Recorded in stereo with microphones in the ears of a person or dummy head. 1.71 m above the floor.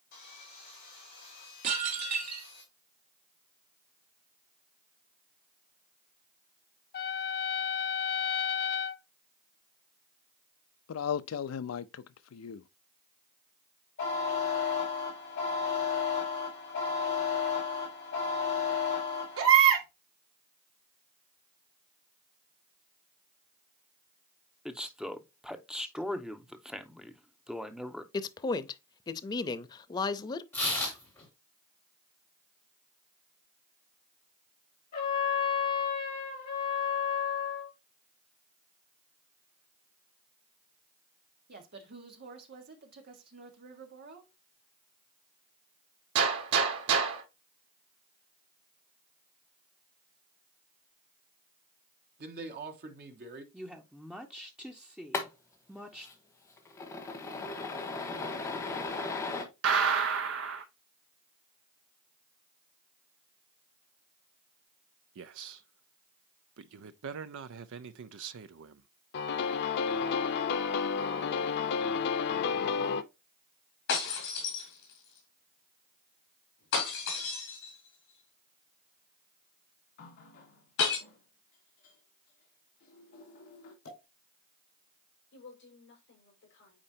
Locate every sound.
0.1 s sawing: 45° left (ahead or behind), 5.5 m
1.6 s dishes clattering: 40° right (ahead or behind), 1.0 m
6.9 s a trumpet: 55° left (ahead or behind), 0.7 m
10.9 s a man speaking: 85° left, 0.5 m
14.0 s a buzzer: 60° left (ahead or behind), 5.5 m
19.4 s a baby crying: 70° right (ahead or behind), 2.5 m
24.6 s a man speaking: centre (ahead or behind), 0.6 m
28.1 s a man speaking: 25° left (ahead or behind), 0.7 m
30.5 s tearing paper: 10° left (ahead or behind), 3.5 m
34.9 s a trumpet: 40° left (ahead or behind), 6 m
41.5 s a woman speaking: 55° right (ahead or behind), 1.5 m
46.1 s a gunshot: 75° right (ahead or behind), 2.0 m
52.2 s a man speaking: 45° right (ahead or behind), 1.0 m
53.5 s a woman speaking: 5° right (ahead or behind), 0.6 m
55.1 s boiling: 10° left (ahead or behind), 0.8 m
59.6 s a gunshot: 70° right (ahead or behind), 0.9 m
65.2 s a man speaking: 70° right (ahead or behind), 0.6 m
69.1 s a piano: 65° left (ahead or behind), 0.7 m
73.9 s breaking glass: 65° left (ahead or behind), 3.5 m
80.0 s a running tap: 55° left (ahead or behind), 1.7 m
83.8 s a pop: 75° left (ahead or behind), 5 m
85.3 s a woman speaking: 55° left (ahead or behind), 5 m